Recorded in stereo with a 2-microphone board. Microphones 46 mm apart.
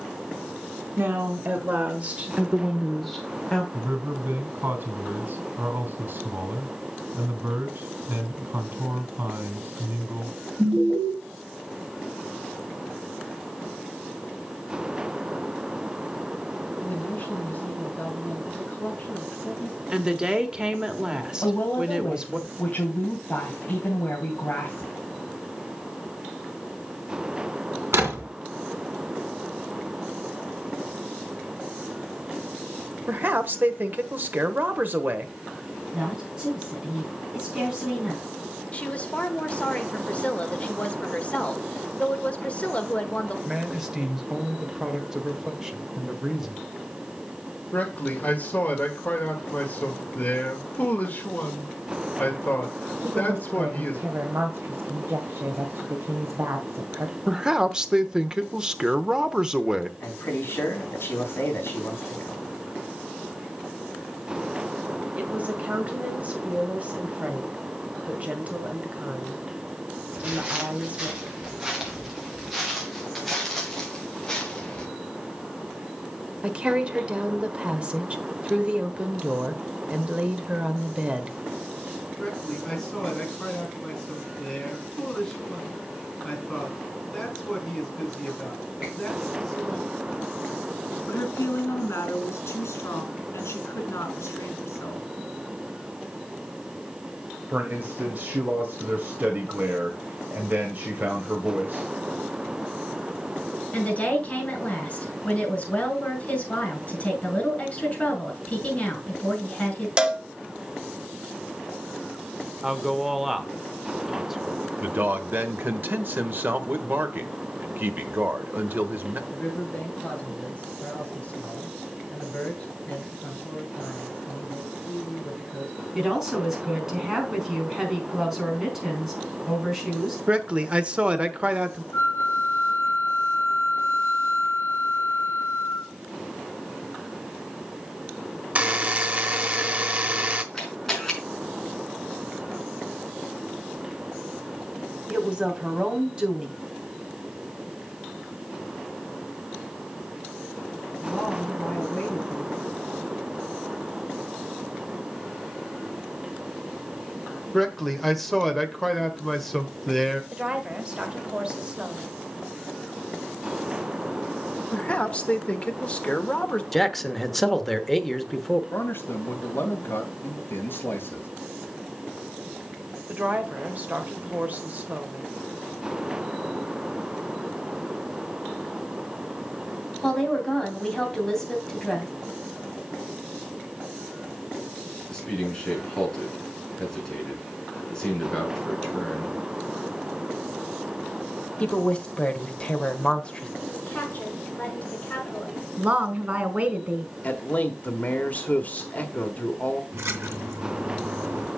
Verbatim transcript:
Now, at last, as the wind is out. Riverbank cottagers are also smaller, and the birch and contour pine mingle. And the day came at last, when it was which eludes us even where we grasp. Perhaps they think it will scare robbers away. That, so saying, is scarcely enough. She was far more sorry for Priscilla than she was for herself, though it was Priscilla who had won the... Man esteems only the product of reflection and of reason. Directly I saw it, I cried out to myself, there, foolish one. I thought, that's what he is. Perhaps they think it will scare robbers away. I'm pretty sure that she will say that she wants to go. It was a countenance fearless and frank, but gentle and kind, and the eyes were... I carried her down the passage, through the open door, and laid her on the bed. Directly I saw it, I cried out to myself, there, foolish one. I thought, that's what he is busy about. That's his love. But her feeling on the matter was too strong, and she could not restrain herself. For an instant, she lost their steady glare, and then she found her voice. And the day came at last, when it was well worth his while to take the little extra trouble of peeking out before he had his... I'll go all out. The dog then contents himself with barking and keeping guard until his... Ma- Riverbank cottages are also small, and the birch and contour pine. It also is good to have with you heavy gloves or mittens, overshoes. Directly I saw it, I cried out to... It was of her own doing. Long have I awaited you. Directly I saw it, I cried out to myself, there. The driver started horses slowly. Perhaps they think it will scare robbers. Jackson had settled there eight years before. Garnish them with the lemon cut in thin slices. The driver started horses slowly. While they were gone, we helped Elizabeth to dress. The speeding shape halted, hesitated. It seemed about to return. People whispered with terror monstrously. Captured, led into the capital. Long have I awaited thee. At length the mare's hoofs echoed through all...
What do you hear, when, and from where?
1.0 s a woman speaking: 50° right (ahead or behind), 2.5 m; by 3.6 s 15° left (ahead or behind), 1.7 m
3.7 s a man speaking: 55° right (ahead or behind), 2.5 m
10.6 s an alarm: 35° right (ahead or behind), 4 m
16.8 s a woman speaking: 35° left (ahead or behind), 4.5 m
19.9 s a woman speaking: 20° right (ahead or behind), 1.5 m
21.4 s a woman speaking: 35° left (ahead or behind), 3 m
27.9 s a door slam: 75° right (ahead or behind), 2.5 m
33.1 s a man speaking: 45° right (ahead or behind), 1.1 m
35.9 s a woman speaking: 15° right (ahead or behind), 4 m
38.7 s a woman speaking: 30° left (ahead or behind), 1.6 m
43.5 s a man speaking: 10° right (ahead or behind), 1.7 m
47.7 s a man speaking: 40° left (ahead or behind), 1.8 m
53.0 s a woman speaking: 55° right (ahead or behind), 1.9 m
57.3 s a man speaking: 20° right (ahead or behind), 0.8 m
60.0 s a man speaking: 60° left (ahead or behind), 4 m
65.2 s a woman speaking: 30° right (ahead or behind), 1.6 m
70.1 s footsteps: 25° right (ahead or behind), 4.5 m; by 74.9 s 15° left (ahead or behind), 4.5 m
76.4 s a woman speaking: 25° right (ahead or behind), 1.3 m
82.2 s a man speaking: 10° left (ahead or behind), 3.5 m
88.8 s a squeak: 5° right (ahead or behind), 6 m
91.1 s a woman speaking: 80° left, 4 m
97.5 s a man speaking: 40° right (ahead or behind), 2 m
103.7 s a woman speaking: 30° left (ahead or behind), 6 m
110.0 s a cowbell: 20° right (ahead or behind), 0.8 m
112.6 s a man speaking: 10° right (ahead or behind), 0.9 m
114.8 s a man speaking: 50° right (ahead or behind), 1.2 m
119.3 s a man speaking: 30° left (ahead or behind), 6 m
126.0 s a woman speaking: 10° right (ahead or behind), 4 m
130.3 s a man speaking: 25° right (ahead or behind), 1.0 m
131.9 s a flute: 70° left (ahead or behind), 2.5 m
138.6 s a buzzer: 35° right (ahead or behind), 1.3 m
140.5 s a camera shutter: 10° left (ahead or behind), 5 m
145.1 s a woman speaking: 20° right (ahead or behind), 3.5 m
151.0 s a woman speaking: 25° left (ahead or behind), 6.5 m
157.5 s a man speaking: 5° left (ahead or behind), 1.3 m
160.3 s a woman speaking: 25° right (ahead or behind), 1.7 m
164.7 s a man speaking: 30° left (ahead or behind), 1.1 m
166.7 s a man speaking: 5° left (ahead or behind), 0.9 m
168.7 s a man speaking: 55° left (ahead or behind), 2.5 m
173.1 s a woman speaking: 40° right (ahead or behind), 1.5 m
180.0 s a woman speaking: 10° left (ahead or behind), 3 m
185.1 s a man speaking: 15° left (ahead or behind), 5 m
191.6 s a woman speaking: 25° left (ahead or behind), 1.7 m
193.6 s a woman speaking: 35° left (ahead or behind), 5 m
195.8 s a woman speaking: 35° right (ahead or behind), 2 m
197.2 s a man speaking: 35° left (ahead or behind), 1.5 m
199.9 s a splash: 75° right (ahead or behind), 2.5 m